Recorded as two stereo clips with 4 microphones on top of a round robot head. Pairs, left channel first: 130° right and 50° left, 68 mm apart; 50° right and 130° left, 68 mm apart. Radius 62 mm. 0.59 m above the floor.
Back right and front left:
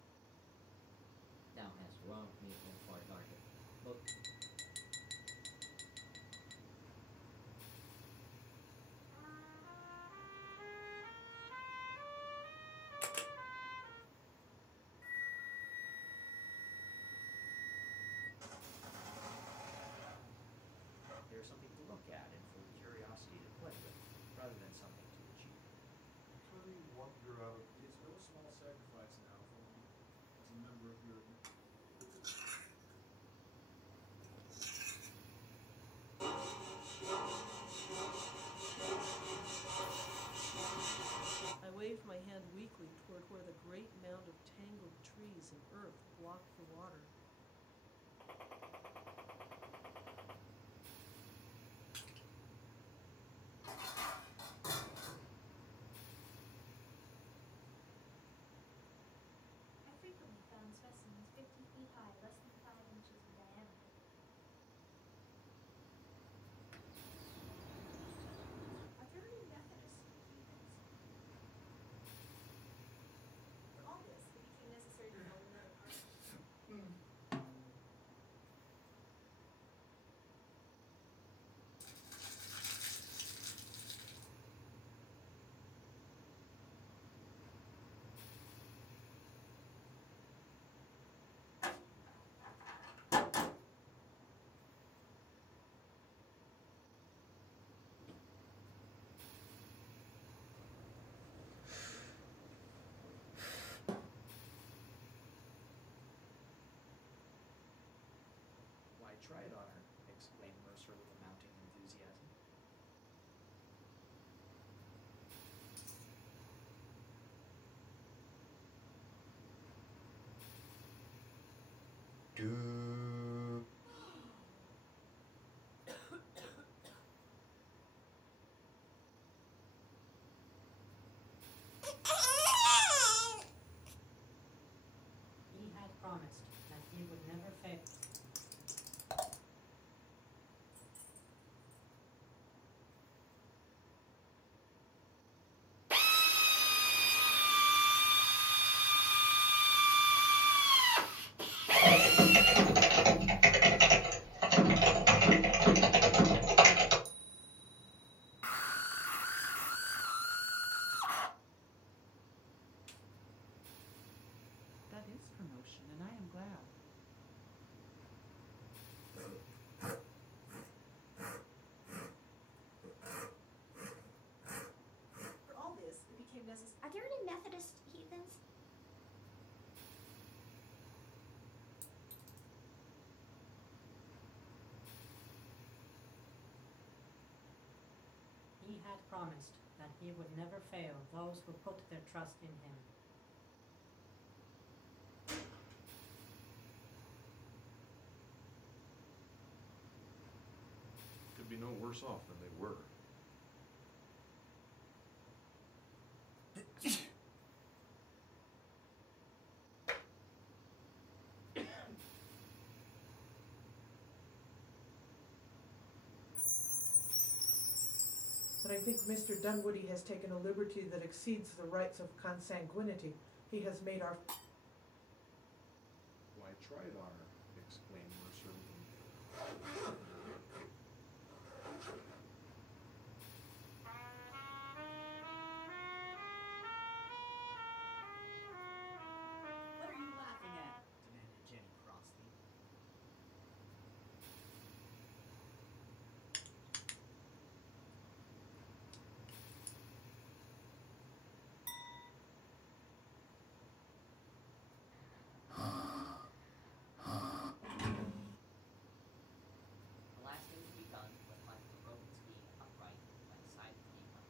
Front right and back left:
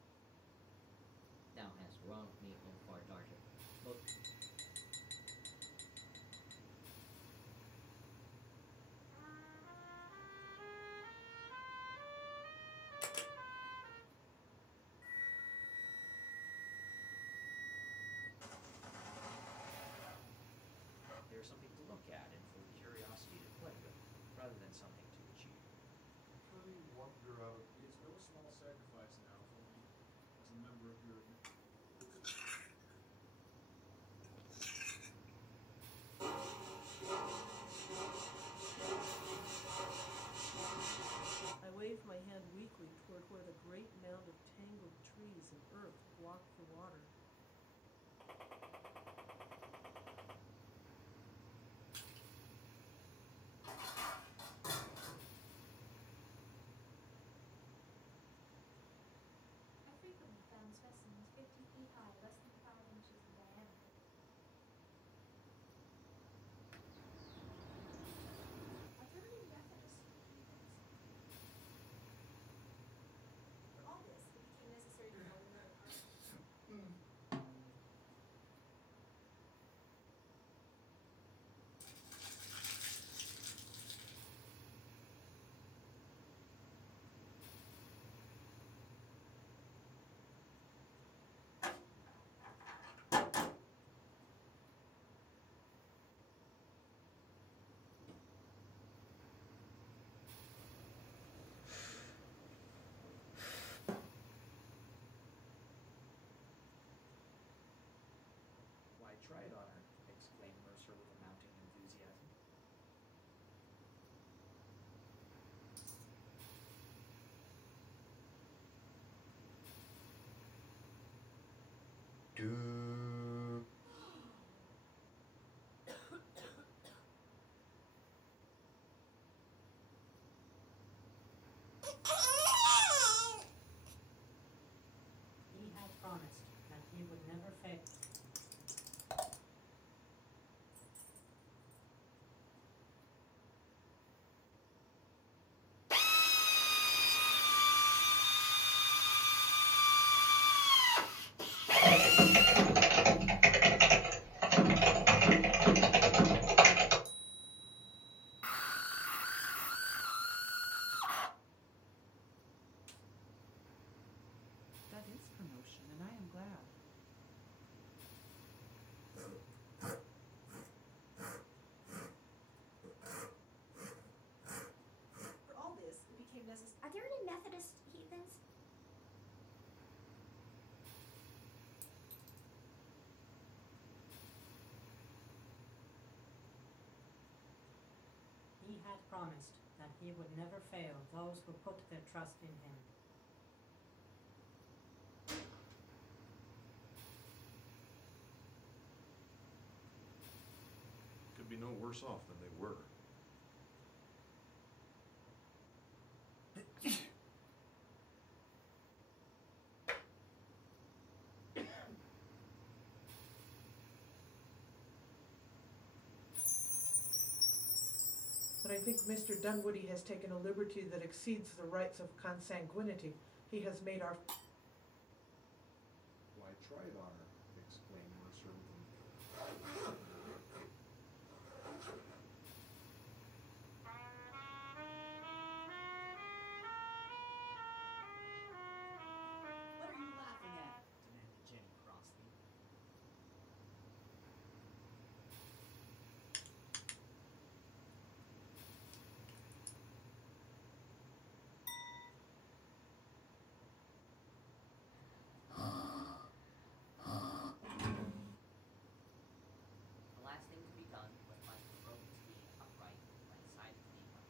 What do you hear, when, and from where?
1.5 s a man speaking: 75° left, 0.9 m
4.0 s tapping: 30° right, 0.9 m
9.1 s a trumpet: 105° left, 1.4 m
13.0 s a camera shutter: 65° right, 0.8 m
15.0 s a flute: 75° right, 1.2 m
18.4 s sawing: 5° left, 0.7 m
21.3 s a man speaking: 70° left, 0.8 m
26.2 s a man speaking: 140° left, 2 m
27.7 s a man speaking: 10° left, 1.2 m
31.4 s cutlery clinking: 25° left, 0.6 m
36.2 s dishes clattering: 145° left, 1.5 m
41.6 s a woman speaking: 35° right, 0.6 m
48.2 s a gunshot: 130° right, 0.7 m
51.9 s crushing: 130° left, 2.5 m
53.6 s dishes clattering: 90° right, 0.9 m
59.9 s a woman speaking: 105° left, 3 m
66.7 s a bird: 95° left, 1.6 m
69.0 s a woman speaking: 110° left, 2 m
73.8 s a woman speaking: 60° right, 1.6 m
75.1 s crying: 110° left, 2.5 m
77.3 s a snare drum: 145° left, 0.8 m
81.8 s crumpling: 85° right, 1.3 m
91.6 s a door slam: 90° right, 1.1 m
98.0 s a drawer: 135° left, 2.5 m
100.5 s breathing: straight ahead, 0.9 m
103.9 s a thud: 75° left, 0.5 m
109.0 s a man speaking: 35° right, 1.4 m
115.8 s a dropped coin: 140° left, 2 m
122.4 s singing: 5° left, 1.0 m
123.7 s a gasp: 125° left, 2 m
125.9 s a cough: 15° right, 1.7 m
131.8 s a baby crying: 140° left, 0.5 m
135.5 s a man speaking: 15° right, 1.5 m
137.9 s scissors: 95° right, 0.7 m
140.7 s keys jangling: 110° left, 2 m
145.9 s a drill: 10° right, 1.0 m
151.7 s typing on a keyboard: 80° left, 1.4 m
157.1 s a chime: 55° left, 0.6 m
158.4 s a scream: 100° right, 0.8 m
162.9 s a snare drum: 155° left, 1.5 m
164.9 s a woman speaking: 95° left, 0.6 m
169.1 s sawing: 115° left, 1.5 m
175.5 s a woman speaking: 110° left, 3 m
176.8 s a woman speaking: 65° right, 1.1 m
181.8 s a clink: 100° left, 1.3 m
188.6 s a man speaking: 10° right, 1.2 m
195.3 s a gunshot: 110° left, 2 m
201.3 s a man speaking: 15° left, 0.8 m
206.6 s a sneeze: 35° right, 0.8 m
209.9 s tapping: 100° right, 0.9 m
211.6 s a cough: 25° right, 1.5 m
216.3 s a chime: 55° right, 1.3 m
218.6 s a woman speaking: 120° right, 0.8 m
224.3 s breaking glass: 115° left, 0.8 m
226.3 s a man speaking: 140° left, 2.5 m
228.9 s a zipper: 130° left, 2.5 m
233.8 s a trumpet: 90° left, 2 m
239.8 s a man speaking: 110° left, 3 m
246.3 s crushing: 85° right, 0.8 m
251.7 s a clink: 20° right, 1.9 m
254.9 s breathing: 40° right, 0.5 m
257.6 s a thud: 130° left, 1.4 m
260.2 s a man speaking: 75° left, 1.7 m